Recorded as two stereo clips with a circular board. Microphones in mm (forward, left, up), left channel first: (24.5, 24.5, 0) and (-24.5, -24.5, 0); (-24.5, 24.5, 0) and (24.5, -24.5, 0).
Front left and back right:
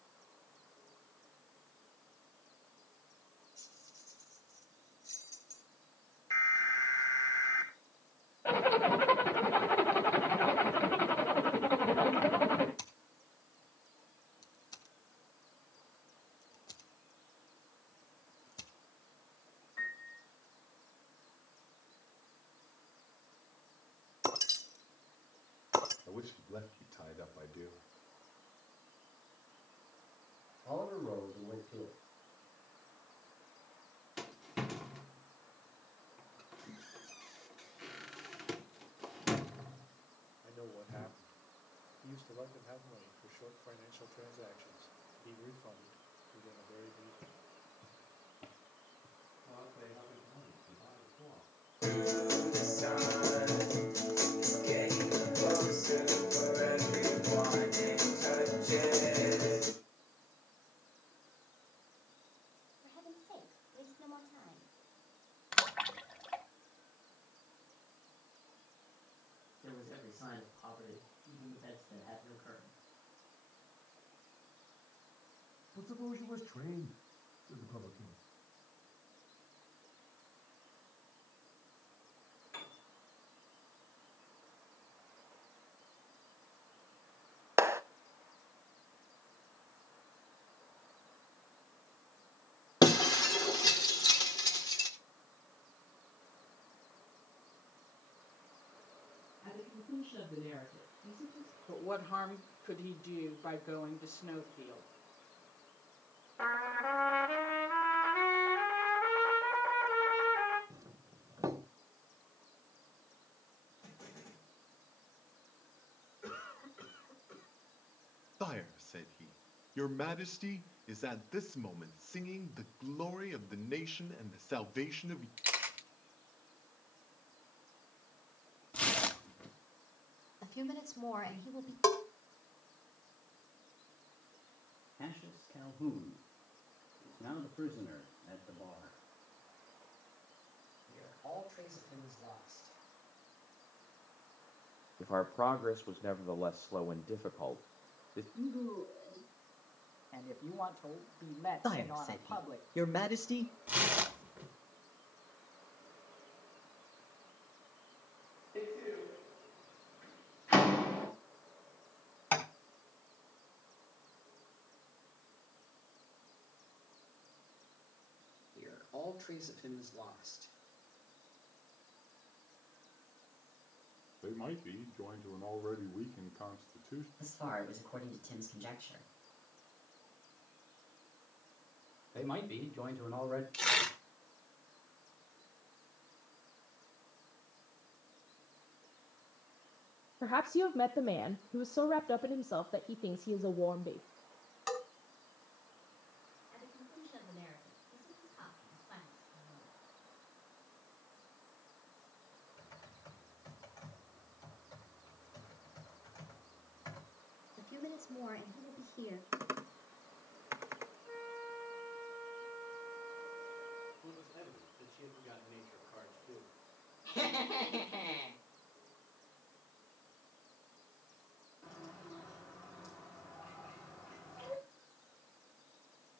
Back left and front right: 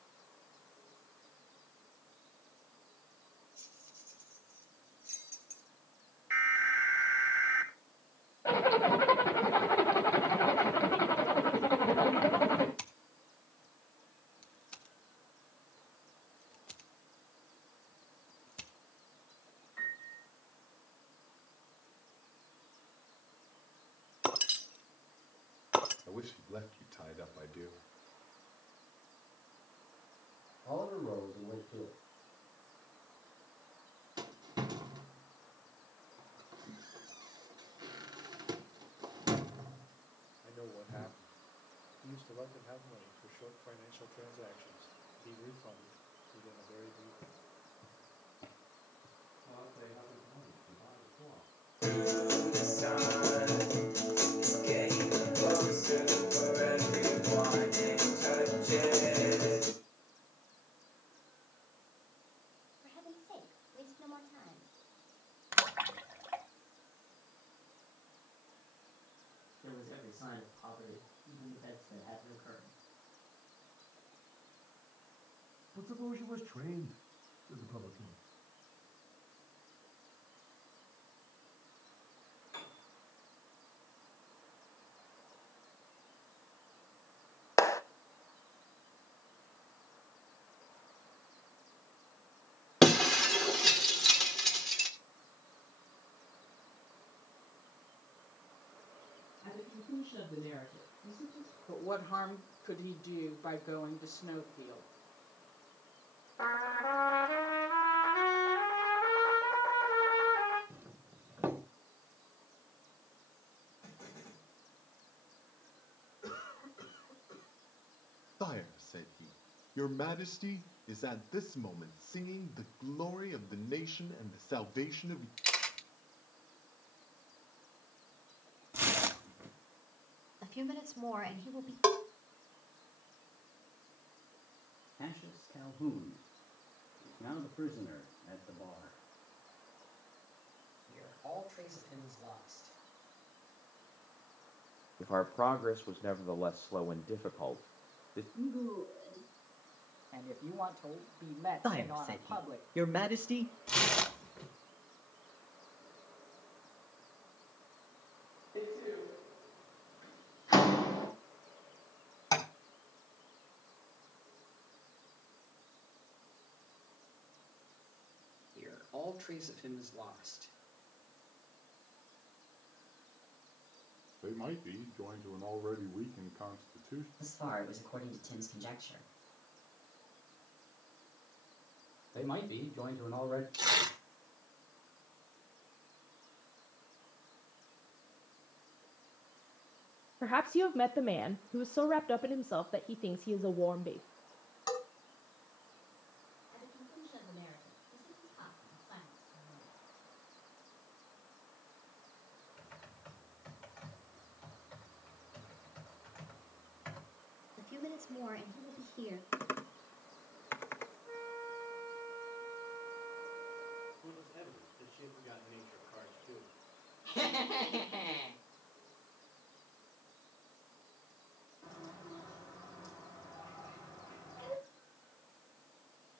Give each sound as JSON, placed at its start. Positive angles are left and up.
{"t": 3.6, "sound": "keys jangling", "azimuth_deg": 15, "distance_m": 3.0}
{"t": 6.3, "sound": "an alarm", "azimuth_deg": 20, "distance_m": 3.5}
{"t": 8.4, "sound": "a zipper", "azimuth_deg": 95, "distance_m": 2.5}
{"t": 12.8, "sound": "scissors", "azimuth_deg": 60, "distance_m": 1.1}
{"t": 19.8, "sound": "a piano", "azimuth_deg": 75, "distance_m": 7.5}
{"t": 24.2, "sound": "breaking glass", "azimuth_deg": -110, "distance_m": 1.4}
{"t": 26.1, "sound": "a man speaking", "azimuth_deg": 45, "distance_m": 4.0}
{"t": 30.6, "sound": "a man speaking", "azimuth_deg": 110, "distance_m": 5.5}
{"t": 34.2, "sound": "a rattle", "azimuth_deg": -45, "distance_m": 0.8}
{"t": 40.4, "sound": "a man speaking", "azimuth_deg": 70, "distance_m": 4.0}
{"t": 47.2, "sound": "footsteps", "azimuth_deg": 150, "distance_m": 1.6}
{"t": 49.5, "sound": "a man speaking", "azimuth_deg": 105, "distance_m": 8.5}
{"t": 51.8, "sound": "a guitar", "azimuth_deg": 85, "distance_m": 2.0}
{"t": 62.8, "sound": "a woman speaking", "azimuth_deg": 70, "distance_m": 5.5}
{"t": 65.5, "sound": "a splash", "azimuth_deg": -20, "distance_m": 0.9}
{"t": 69.6, "sound": "a man speaking", "azimuth_deg": 90, "distance_m": 9.5}
{"t": 75.7, "sound": "a man speaking", "azimuth_deg": 10, "distance_m": 3.5}
{"t": 82.5, "sound": "a piano", "azimuth_deg": 95, "distance_m": 8.5}
{"t": 87.6, "sound": "a clap", "azimuth_deg": 175, "distance_m": 0.6}
{"t": 92.8, "sound": "breaking glass", "azimuth_deg": 50, "distance_m": 2.5}
{"t": 99.4, "sound": "a woman speaking", "azimuth_deg": 115, "distance_m": 8.5}
{"t": 101.7, "sound": "a woman speaking", "azimuth_deg": 90, "distance_m": 3.0}
{"t": 106.4, "sound": "a trumpet", "azimuth_deg": 105, "distance_m": 3.0}
{"t": 110.7, "sound": "a doorbell", "azimuth_deg": -105, "distance_m": 0.7}
{"t": 113.8, "sound": "an explosion", "azimuth_deg": 80, "distance_m": 8.5}
{"t": 116.2, "sound": "a cough", "azimuth_deg": 110, "distance_m": 5.0}
{"t": 118.4, "sound": "a man speaking", "azimuth_deg": 130, "distance_m": 1.3}
{"t": 125.4, "sound": "a camera shutter", "azimuth_deg": -155, "distance_m": 1.0}
{"t": 128.7, "sound": "tearing paper", "azimuth_deg": -15, "distance_m": 0.8}
{"t": 130.4, "sound": "a woman speaking", "azimuth_deg": 15, "distance_m": 4.0}
{"t": 131.8, "sound": "a bell", "azimuth_deg": 20, "distance_m": 1.6}
{"t": 135.0, "sound": "a man speaking", "azimuth_deg": 90, "distance_m": 2.0}
{"t": 140.9, "sound": "a man speaking", "azimuth_deg": 45, "distance_m": 5.5}
{"t": 145.0, "sound": "a man speaking", "azimuth_deg": 85, "distance_m": 0.8}
{"t": 148.3, "sound": "a woman speaking", "azimuth_deg": 10, "distance_m": 3.5}
{"t": 150.1, "sound": "a man speaking", "azimuth_deg": -5, "distance_m": 2.0}
{"t": 151.6, "sound": "a man speaking", "azimuth_deg": 15, "distance_m": 1.5}
{"t": 153.7, "sound": "tearing paper", "azimuth_deg": -165, "distance_m": 1.0}
{"t": 158.6, "sound": "a door slam", "azimuth_deg": 100, "distance_m": 6.0}
{"t": 162.3, "sound": "tapping", "azimuth_deg": 105, "distance_m": 1.9}
{"t": 168.6, "sound": "a man speaking", "azimuth_deg": 30, "distance_m": 4.5}
{"t": 174.2, "sound": "a man speaking", "azimuth_deg": 0, "distance_m": 1.6}
{"t": 177.2, "sound": "a man speaking", "azimuth_deg": 105, "distance_m": 6.5}
{"t": 182.1, "sound": "a man speaking", "azimuth_deg": 100, "distance_m": 5.5}
{"t": 183.5, "sound": "tearing paper", "azimuth_deg": -30, "distance_m": 1.1}
{"t": 190.2, "sound": "a woman speaking", "azimuth_deg": 65, "distance_m": 0.7}
{"t": 194.7, "sound": "a bell", "azimuth_deg": 135, "distance_m": 2.5}
{"t": 196.5, "sound": "a woman speaking", "azimuth_deg": 105, "distance_m": 7.5}
{"t": 202.6, "sound": "typing on a keyboard", "azimuth_deg": 55, "distance_m": 2.5}
{"t": 207.6, "sound": "a woman speaking", "azimuth_deg": 5, "distance_m": 3.5}
{"t": 209.3, "sound": "typing on a keyboard", "azimuth_deg": -175, "distance_m": 0.7}
{"t": 211.1, "sound": "a flute", "azimuth_deg": 85, "distance_m": 9.0}
{"t": 214.0, "sound": "a man speaking", "azimuth_deg": 75, "distance_m": 8.0}
{"t": 217.1, "sound": "laughter", "azimuth_deg": 85, "distance_m": 5.0}
{"t": 221.6, "sound": "a bird", "azimuth_deg": 90, "distance_m": 8.5}